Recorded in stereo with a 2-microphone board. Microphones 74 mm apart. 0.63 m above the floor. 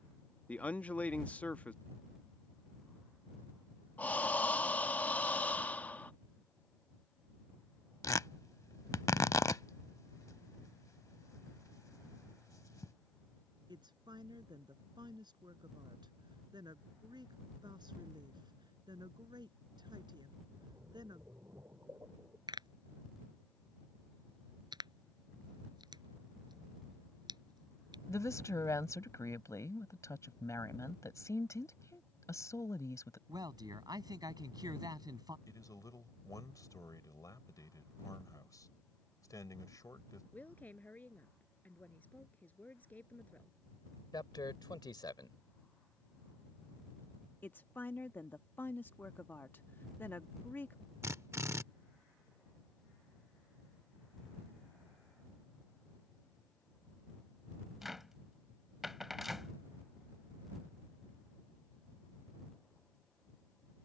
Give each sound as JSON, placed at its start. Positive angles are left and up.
{"t": 0.5, "sound": "a man speaking", "side_deg": 20}
{"t": 4.0, "sound": "breathing", "side_deg": 20}
{"t": 8.0, "sound": "tearing paper", "side_deg": 50}
{"t": 13.7, "sound": "a woman speaking", "side_deg": -85}
{"t": 20.5, "sound": "a splash", "side_deg": -40}
{"t": 22.5, "sound": "a pop", "side_deg": -80}
{"t": 28.1, "sound": "a woman speaking", "side_deg": 45}
{"t": 33.3, "sound": "a man speaking", "side_deg": -65}
{"t": 35.5, "sound": "a man speaking", "side_deg": 55}
{"t": 40.3, "sound": "a woman speaking", "side_deg": 20}
{"t": 44.1, "sound": "a man speaking", "side_deg": 70}
{"t": 47.4, "sound": "a woman speaking", "side_deg": 25}
{"t": 51.0, "sound": "a drill", "side_deg": -40}
{"t": 57.8, "sound": "a cupboard door", "side_deg": -5}